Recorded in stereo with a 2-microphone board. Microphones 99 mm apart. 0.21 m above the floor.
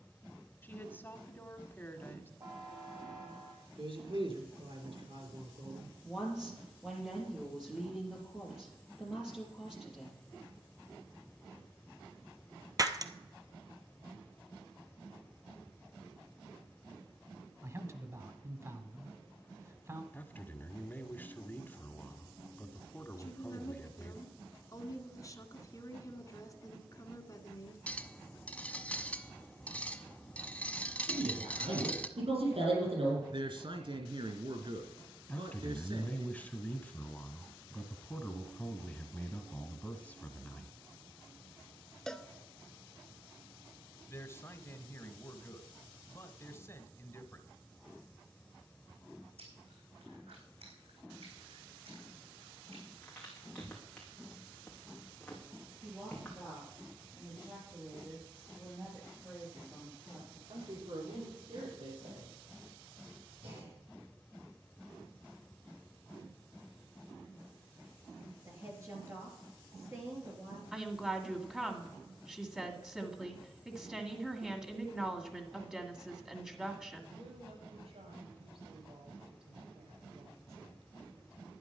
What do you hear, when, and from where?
0.6 s a woman speaking: 20° left (ahead or behind), 1.1 m
2.4 s a buzzer: 40° right (ahead or behind), 3 m
3.8 s a man speaking: 60° right (ahead or behind), 3.5 m
6.0 s a woman speaking: 5° right (ahead or behind), 4.5 m
12.8 s breaking glass: 40° right (ahead or behind), 0.7 m
17.6 s a man speaking: 30° right (ahead or behind), 1.2 m
20.1 s a man speaking: 20° left (ahead or behind), 1.3 m
23.2 s a woman speaking: 35° left (ahead or behind), 1.8 m
27.9 s a clink: 15° left (ahead or behind), 0.8 m
31.1 s a man speaking: 75° right (ahead or behind), 7 m
33.3 s a man speaking: 60° right (ahead or behind), 2.5 m
35.3 s a man speaking: 15° left (ahead or behind), 1.3 m
42.1 s a cowbell: 5° left (ahead or behind), 0.7 m
44.1 s a man speaking: 30° left (ahead or behind), 1.1 m
49.4 s chewing: 85° right, 4 m
53.0 s a crack: 10° left (ahead or behind), 4.5 m
55.8 s a woman speaking: 35° right (ahead or behind), 5.5 m
60.3 s a man speaking: 60° right (ahead or behind), 8 m
63.4 s a clunk: 80° right, 7.5 m
68.5 s a woman speaking: 30° right (ahead or behind), 4 m
70.7 s a woman speaking: 5° right (ahead or behind), 1.8 m
77.1 s a woman speaking: 80° right, 6 m